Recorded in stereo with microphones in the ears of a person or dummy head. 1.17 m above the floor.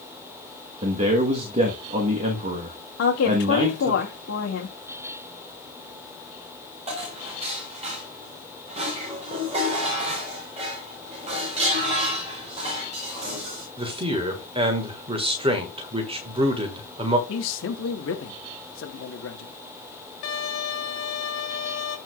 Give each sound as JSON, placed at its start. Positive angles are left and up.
{"t": 0.8, "sound": "a man speaking", "side_deg": -35, "distance_m": 1.2}
{"t": 3.0, "sound": "a woman speaking", "side_deg": 80, "distance_m": 1.8}
{"t": 6.9, "sound": "dishes clattering", "side_deg": -35, "distance_m": 3.5}
{"t": 13.8, "sound": "a man speaking", "side_deg": -25, "distance_m": 1.5}
{"t": 17.3, "sound": "a man speaking", "side_deg": 75, "distance_m": 1.5}
{"t": 20.2, "sound": "a violin", "side_deg": 70, "distance_m": 3.5}